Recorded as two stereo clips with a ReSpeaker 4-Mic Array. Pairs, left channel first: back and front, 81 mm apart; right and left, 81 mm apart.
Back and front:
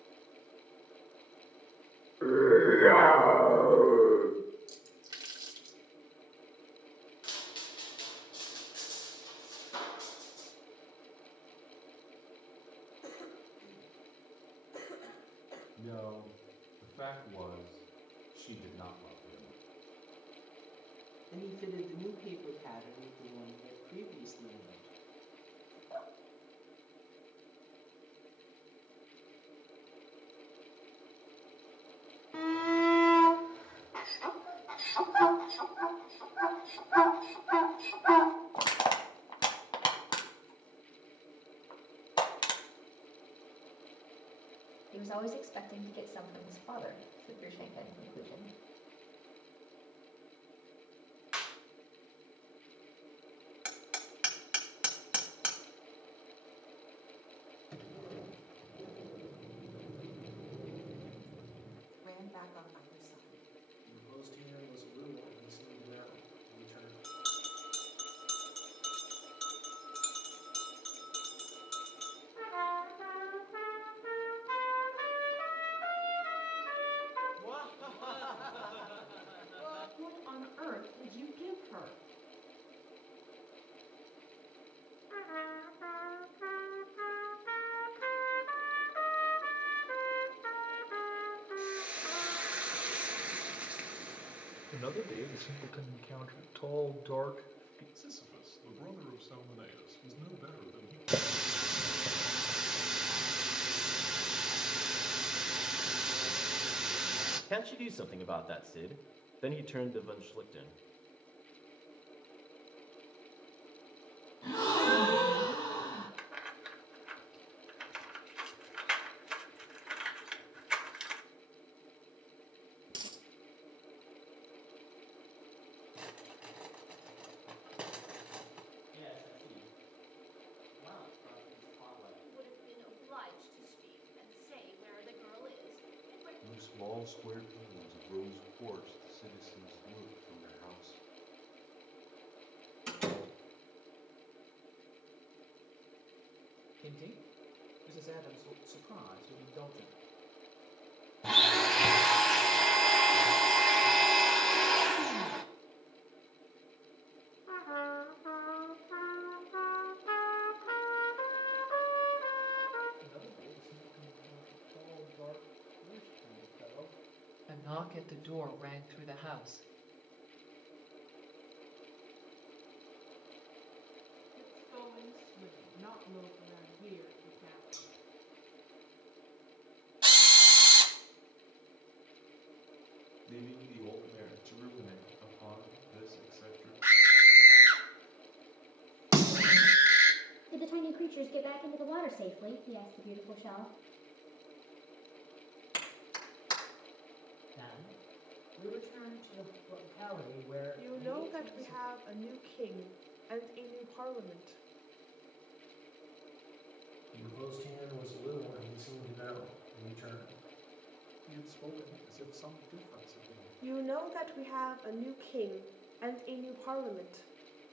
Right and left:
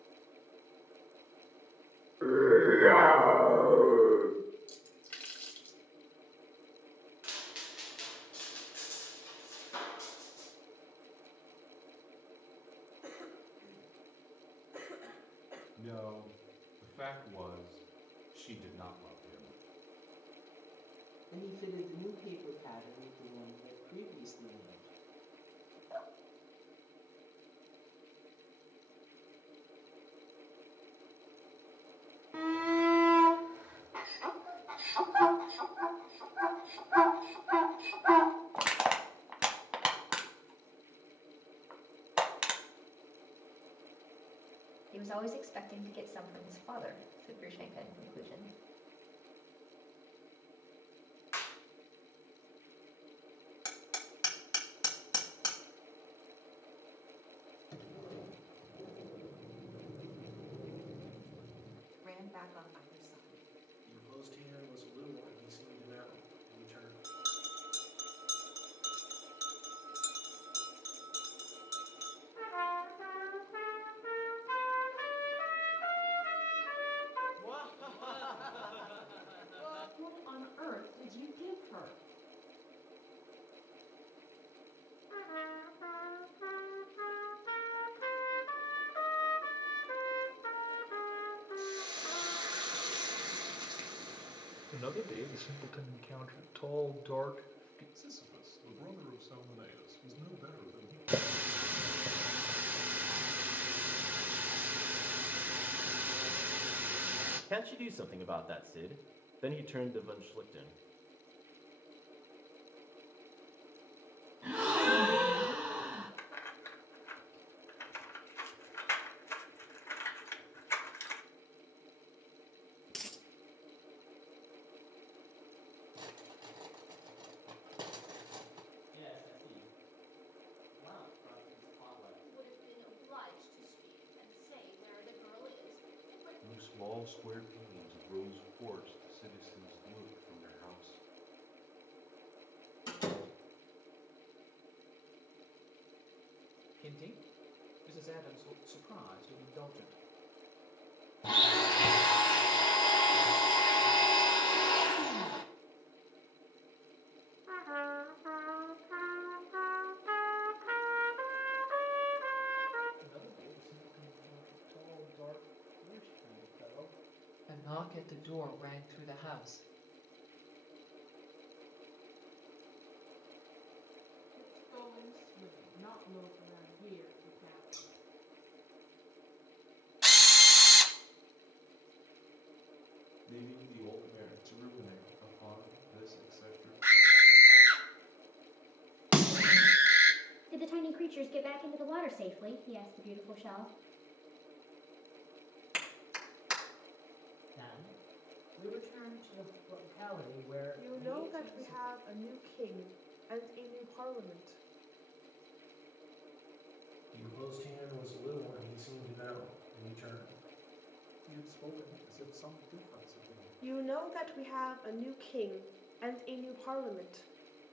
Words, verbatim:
No, the fact was, she did not love him. And he fitted the new paper pattern with the one he had previously made. He was always expecting to get some from his father, said Grushenka in conclusion. Ran back on Ida's side. Your closed hand was a blue one, he seemed to know. He returned. What on earth did you give her? Another day, the simpleton encountered tall, dark... Sisyphus, the brother of Salmoneus, was no better than he... Can't you do something about that, Sid? Then he turned to von Schlichten. Small square panes of rose quartz the citizens looked from their house. Hinting? Missus Adams looked surprised and indulgent. Another day, the simpleton encountered a tall, dark, fierce kind of fellow. A knock at the door rang through the house. Let's go in swim, not loaf around here for cows. Leaving the old mare to ruminate upon this eccentric... Did the tiny creatures get back into the water safely? He asked the beautiful shell. Then, we returned to the locality where... You know that we have a new king and a new parliament. Your closed hand was a blue one, he seemed to know, and he turned. He had spoken as if some difference had been... You know that we have a new king and a new parliament.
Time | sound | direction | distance
2.2 | a scream | 135° left | 0.9 m
4.7 | a splash | 25° right | 1.5 m
7.2 | footsteps | 150° left | 1.9 m
13.0 | a cough | 145° left | 2.5 m
15.8 | a man speaking | 175° left | 2.5 m
21.3 | a woman speaking | 110° right | 3 m
25.9 | dripping | 160° left | 3 m
32.3 | a shout | 125° left | 0.9 m
38.5 | crushing | 165° left | 1.1 m
44.9 | a woman speaking | 170° right | 2.5 m
51.3 | a clap | 70° right | 1.4 m
53.6 | hammering | 75° right | 1.6 m
57.7 | a sliding door | 105° right | 0.9 m
61.9 | a woman speaking | 165° left | 4 m
63.9 | a man speaking | 175° left | 4 m
67.0 | a bell | 100° left | 2 m
72.3 | a trumpet | 140° right | 5 m
77.4 | laughter | 135° right | 1.0 m
80.0 | a woman speaking | 70° right | 3 m
85.1 | a trumpet | 115° right | 0.8 m
91.6 | frying | 70° left | 1.0 m
94.7 | a man speaking | 145° right | 0.9 m
98.0 | a man speaking | 80° left | 1.5 m
101.1 | a running tap | 70° left | 0.7 m
107.5 | a man speaking | 115° left | 0.9 m
114.4 | a gasp | 155° left | 3 m
116.2 | keys jangling | 75° right | 0.6 m
122.9 | a dropped coin | 5° right | 0.8 m
126.0 | a drawer | 75° left | 0.7 m
128.9 | a man speaking | 110° right | 4.5 m
132.2 | a woman speaking | 90° right | 4 m
136.4 | a man speaking | 155° right | 2 m
142.9 | a door slam | 100° right | 2.5 m
146.8 | a woman speaking | 30° right | 1.1 m
151.2 | a blender | 95° right | 0.9 m
157.5 | a trumpet | 155° left | 0.8 m
163.0 | a man speaking | 130° right | 1.7 m
167.5 | a woman speaking | 70° right | 1.3 m
174.4 | a woman speaking | 75° right | 3 m
177.7 | scissors | 130° right | 5 m
180.0 | a drill | straight ahead | 0.9 m
183.3 | a man speaking | 110° right | 4 m
186.8 | a scream | 50° left | 1.9 m
189.1 | a snare drum | 20° left | 1.6 m
190.5 | a woman speaking | 175° left | 3 m
195.7 | a clap | 170° left | 3.5 m
197.6 | a man speaking | 135° right | 4.5 m
200.8 | a woman speaking | 70° left | 1.1 m
207.1 | a man speaking | 130° right | 2 m
211.3 | a man speaking | 85° right | 1.7 m
213.6 | a woman speaking | 20° right | 1.3 m